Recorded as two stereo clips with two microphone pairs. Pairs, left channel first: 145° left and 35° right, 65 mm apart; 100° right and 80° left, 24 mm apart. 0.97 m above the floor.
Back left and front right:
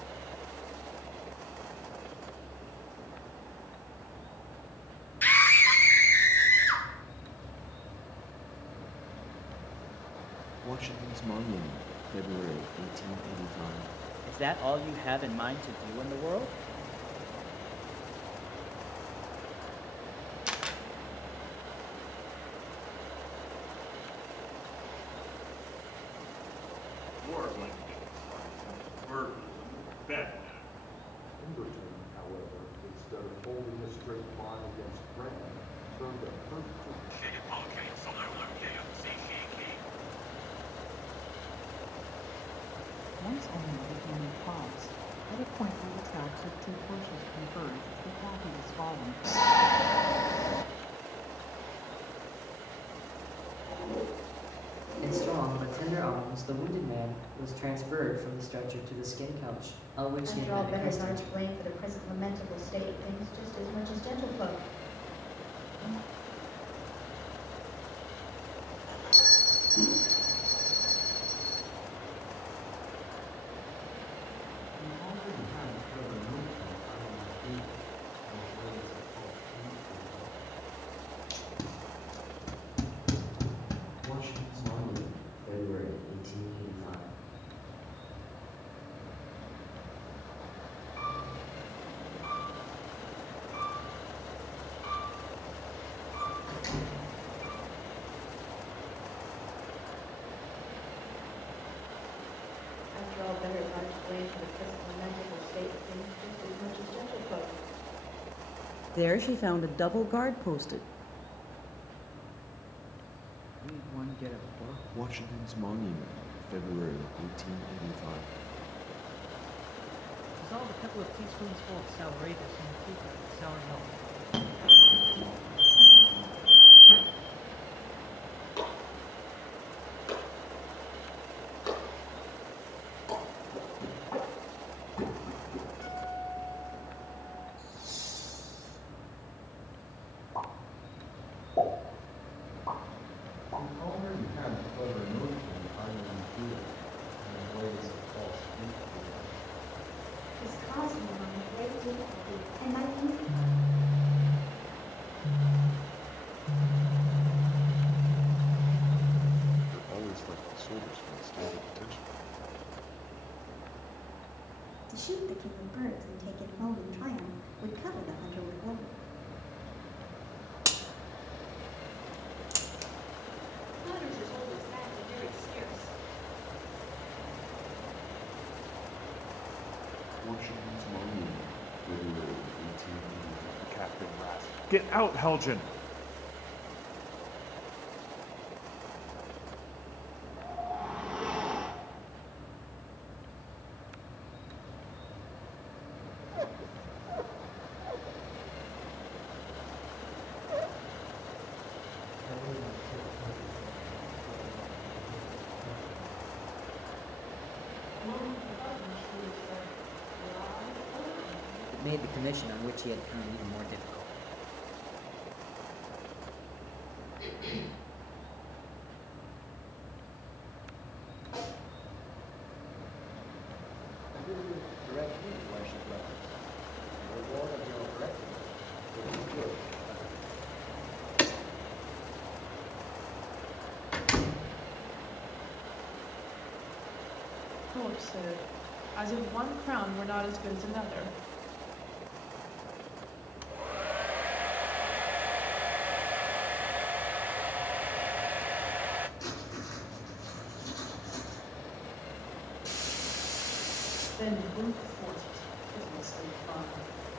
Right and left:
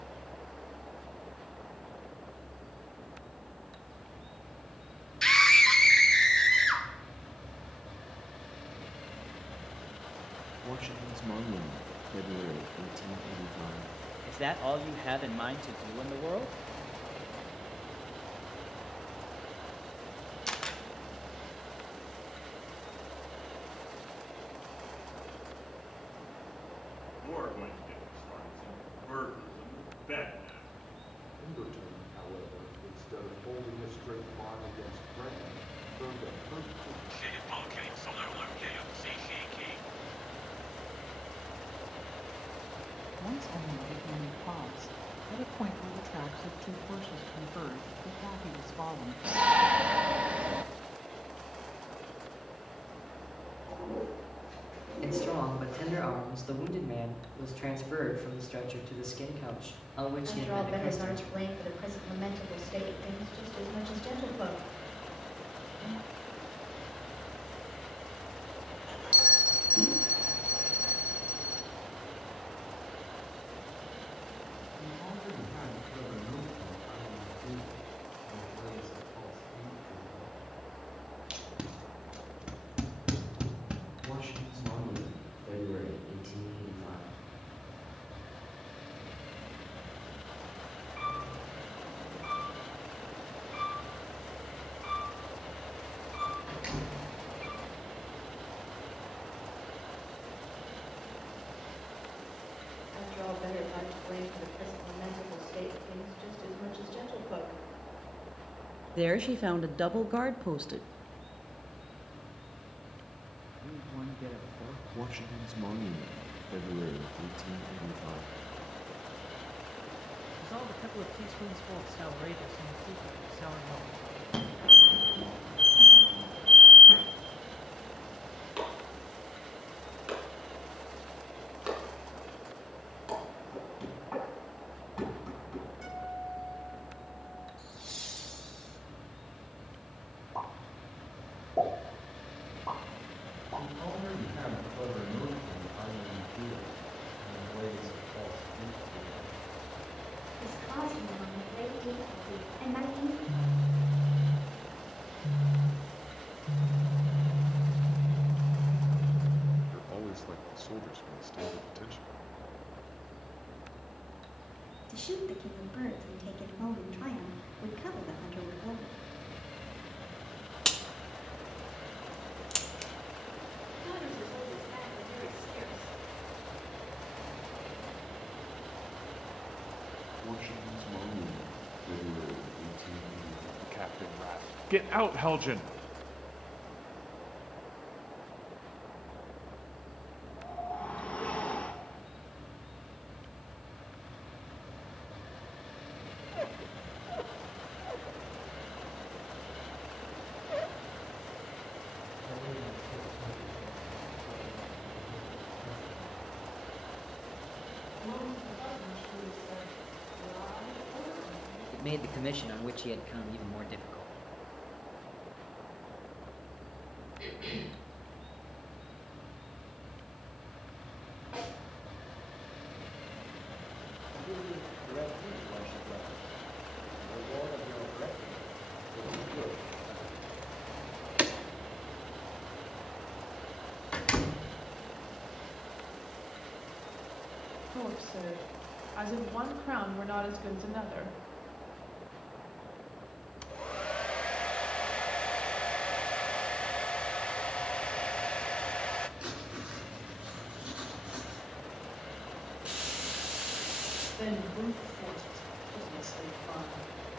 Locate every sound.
5.2 s a scream: 160° right, 0.9 m; by 6.8 s 170° right, 2.5 m
10.6 s a man speaking: 50° left, 0.9 m
14.3 s a man speaking: 20° left, 0.6 m
20.5 s a camera shutter: 85° right, 0.9 m
27.2 s a man speaking: 140° right, 2.0 m
31.4 s a man speaking: 175° right, 3 m
37.1 s whispering: 165° right, 0.7 m
43.2 s a woman speaking: straight behind, 0.9 m
49.2 s a shout: 110° left, 0.9 m
53.7 s a toilet flushing: 170° left, 6 m
55.0 s a man speaking: 30° right, 2.5 m
60.2 s a woman speaking: 175° left, 4.5 m
65.8 s a toilet flushing: 165° left, 4.5 m
69.1 s a bell: 70° left, 0.7 m
74.8 s a man speaking: 160° right, 3.5 m
81.3 s tape being pulled: 130° left, 1.3 m
84.0 s a man speaking: 155° left, 5 m
91.0 s a camera shutter: 175° left, 8 m
96.5 s a door slam: 130° left, 5.5 m
102.9 s a woman speaking: 30° left, 4 m
109.0 s a woman speaking: 115° left, 0.5 m
113.6 s a man speaking: 55° left, 0.9 m
114.9 s a man speaking: 50° left, 0.8 m
120.4 s a man speaking: 15° left, 0.9 m
124.3 s a fire alarm: 110° right, 1.2 m
128.6 s chopping: 135° left, 5 m
133.5 s knocking: 175° left, 8 m
135.8 s a guitar: 150° left, 8 m
137.6 s laughter: 30° right, 2.5 m
140.3 s a pop: 170° left, 7 m
143.6 s a man speaking: 135° left, 4.5 m
150.4 s a woman speaking: 140° left, 9 m
153.3 s a phone buzzing: 160° left, 4 m
159.7 s a man speaking: 150° right, 0.7 m
161.4 s a snare drum: 155° left, 4.5 m
164.9 s a woman speaking: 40° right, 2.5 m
170.7 s a crack: 35° right, 0.9 m
173.8 s a woman speaking: 40° left, 3 m
180.2 s a man speaking: 95° left, 1.9 m
183.6 s a man speaking: 100° left, 0.5 m
190.3 s a whoosh: 110° right, 0.8 m
196.2 s a squeak: 45° right, 0.6 m
202.3 s a man speaking: 170° right, 4.5 m
207.9 s a woman speaking: 145° right, 2.5 m
211.7 s a man speaking: 60° right, 0.8 m
217.2 s a cough: 135° left, 5 m
221.3 s a snare drum: 125° left, 5 m
224.1 s a man speaking: 140° right, 1.8 m
229.1 s keys jangling: 75° left, 0.9 m
233.9 s a door slam: 145° right, 0.9 m
237.7 s a woman speaking: 45° left, 1.6 m
243.4 s a hair dryer: 90° right, 0.6 m
249.2 s writing: 125° left, 5 m
252.7 s frying: 125° left, 5.5 m
254.2 s a woman speaking: straight behind, 4 m